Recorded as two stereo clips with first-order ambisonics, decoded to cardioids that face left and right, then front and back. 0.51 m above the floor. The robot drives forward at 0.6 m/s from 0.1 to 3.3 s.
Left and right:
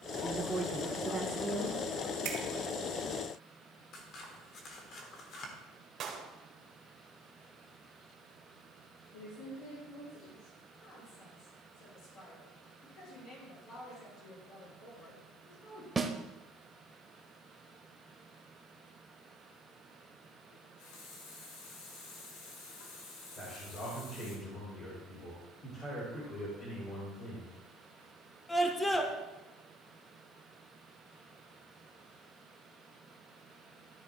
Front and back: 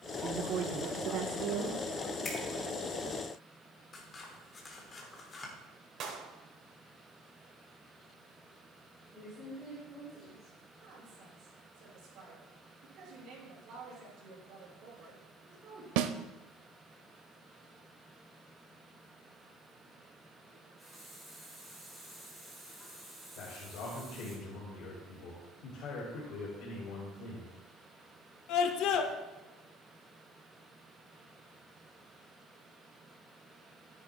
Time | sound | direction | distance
0.2 | a woman speaking | 175° right | 0.8 m
2.2 | a finger snap | 70° right | 2.5 m
3.9 | scissors | 55° left | 1.6 m
6.0 | a clap | 140° right | 1.6 m
9.1 | a woman speaking | 95° left | 5.5 m
10.8 | a woman speaking | 135° left | 6 m
16.0 | a snare drum | 170° right | 0.8 m
20.5 | a running tap | 90° left | 3 m
23.4 | a man speaking | 30° left | 2.5 m
28.5 | a scream | 10° left | 1.0 m